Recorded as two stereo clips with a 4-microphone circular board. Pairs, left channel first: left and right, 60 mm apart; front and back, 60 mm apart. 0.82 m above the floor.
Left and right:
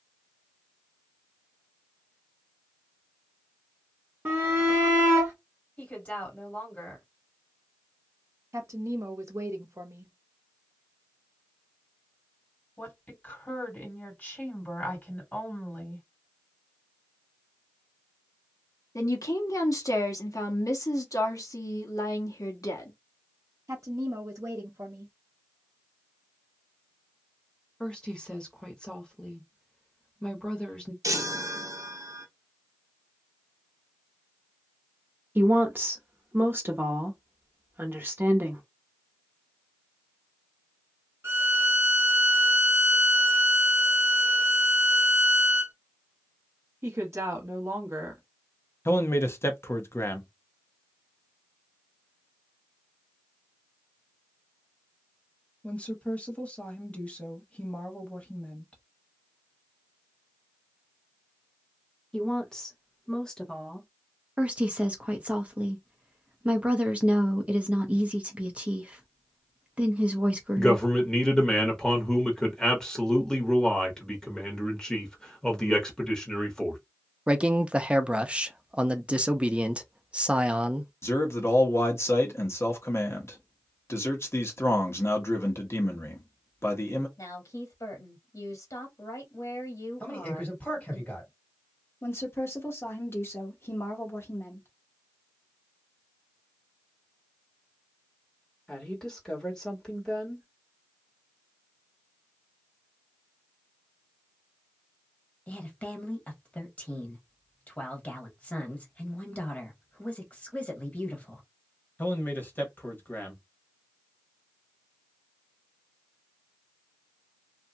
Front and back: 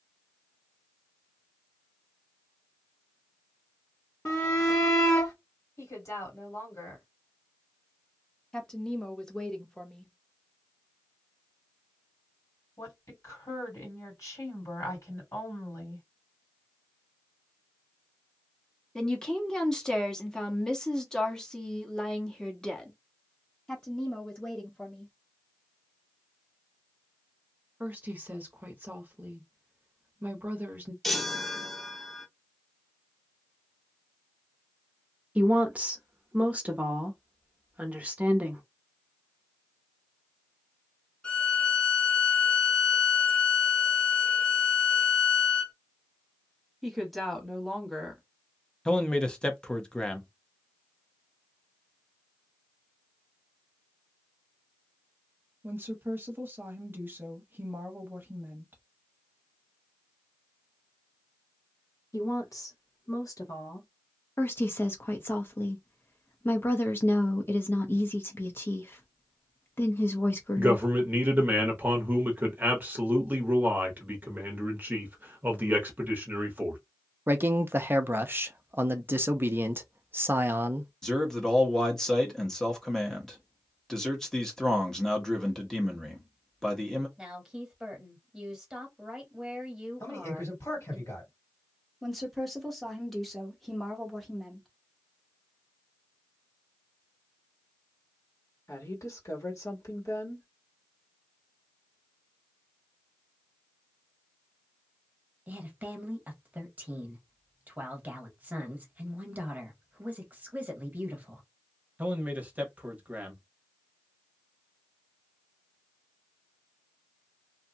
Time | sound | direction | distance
4.2 | a shout | 40° right | 1.3 m
5.8 | a woman speaking | 25° left | 2.0 m
8.5 | a woman speaking | 80° right | 0.8 m
12.8 | a woman speaking | 25° left | 1.9 m
18.9 | a woman speaking | 80° left | 1.0 m
23.7 | a woman speaking | 70° right | 0.8 m
27.8 | a woman speaking | 155° left | 0.9 m
31.0 | a chime | 85° right | 0.6 m
35.4 | a woman speaking | 125° right | 0.9 m
41.2 | a violin | 65° right | 0.8 m
46.8 | a woman speaking | 90° right | 1.2 m
48.9 | a man speaking | 70° left | 0.7 m
55.6 | a woman speaking | 150° left | 1.0 m
62.1 | a woman speaking | 15° left | 1.0 m
64.4 | a woman speaking | 30° right | 0.8 m
70.6 | a man speaking | 160° left | 0.9 m
77.3 | a man speaking | 155° right | 0.5 m
81.0 | a man speaking | 80° left | 1.0 m
87.2 | a woman speaking | 95° left | 1.4 m
90.0 | a man speaking | 25° left | 2 m
92.0 | a woman speaking | 90° left | 1.1 m
98.7 | a woman speaking | 15° left | 1.7 m
105.5 | a woman speaking | 140° left | 1.1 m
112.0 | a man speaking | 130° left | 1.0 m